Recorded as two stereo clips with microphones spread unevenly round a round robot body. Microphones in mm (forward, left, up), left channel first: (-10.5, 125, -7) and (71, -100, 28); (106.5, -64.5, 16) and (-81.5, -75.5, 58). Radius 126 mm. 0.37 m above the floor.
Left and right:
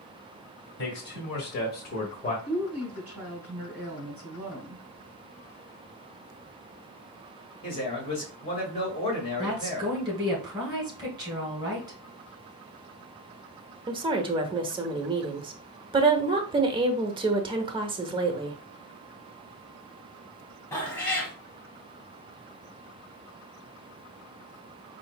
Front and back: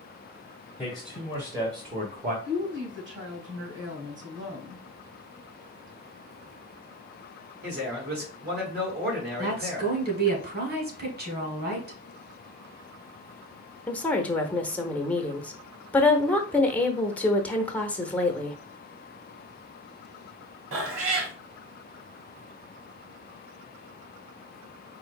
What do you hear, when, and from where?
0.8 s a man speaking: 80° left, 1.7 m; by 2.4 s 145° left, 1.1 m
2.5 s a woman speaking: 160° right, 3 m
7.6 s a man speaking: 160° left, 2.0 m
9.4 s a woman speaking: 145° right, 2 m
13.9 s a woman speaking: 15° right, 0.8 m
20.7 s a cat meowing: 170° right, 1.0 m